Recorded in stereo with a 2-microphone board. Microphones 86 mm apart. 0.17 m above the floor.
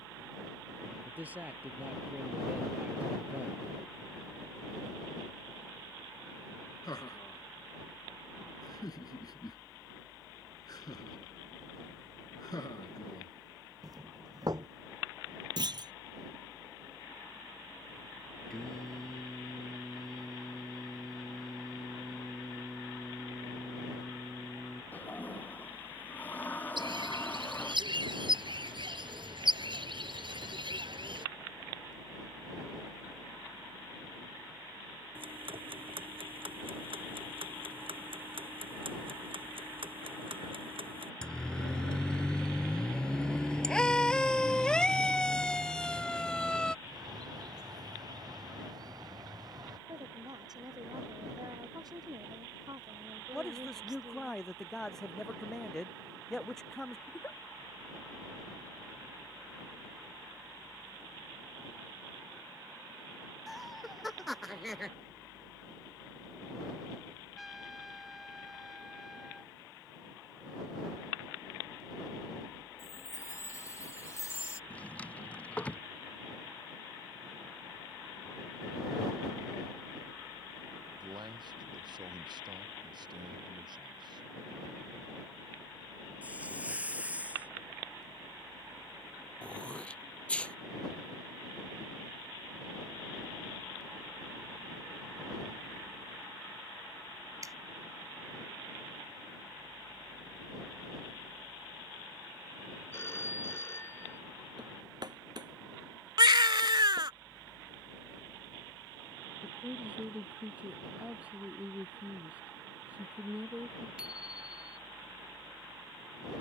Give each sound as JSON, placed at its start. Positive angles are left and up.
{"t": 1.1, "sound": "a man speaking", "side_deg": -20}
{"t": 6.8, "sound": "laughter", "side_deg": 50}
{"t": 13.8, "sound": "a doorbell", "side_deg": -45}
{"t": 15.6, "sound": "a clunk", "side_deg": -55}
{"t": 18.5, "sound": "singing", "side_deg": 10}
{"t": 24.9, "sound": "a toilet flushing", "side_deg": 20}
{"t": 26.8, "sound": "a bird", "side_deg": -65}
{"t": 35.1, "sound": "ticking", "side_deg": -85}
{"t": 41.2, "sound": "a siren", "side_deg": 10}
{"t": 46.8, "sound": "a bird", "side_deg": -50}
{"t": 49.9, "sound": "a woman speaking", "side_deg": -50}
{"t": 53.3, "sound": "a man speaking", "side_deg": 5}
{"t": 57.1, "sound": "a giggle", "side_deg": 30}
{"t": 63.5, "sound": "laughter", "side_deg": 0}
{"t": 67.4, "sound": "a trumpet", "side_deg": 0}
{"t": 72.8, "sound": "a chime", "side_deg": 35}
{"t": 74.7, "sound": "a drawer", "side_deg": 15}
{"t": 80.9, "sound": "a man speaking", "side_deg": -55}
{"t": 86.2, "sound": "a hiss", "side_deg": -15}
{"t": 89.4, "sound": "throat clearing", "side_deg": 15}
{"t": 97.4, "sound": "dripping", "side_deg": -40}
{"t": 102.9, "sound": "a phone ringing", "side_deg": 30}
{"t": 104.6, "sound": "hammering", "side_deg": -55}
{"t": 106.2, "sound": "a baby crying", "side_deg": -60}
{"t": 109.4, "sound": "a woman speaking", "side_deg": -15}
{"t": 114.0, "sound": "a bicycle bell", "side_deg": -10}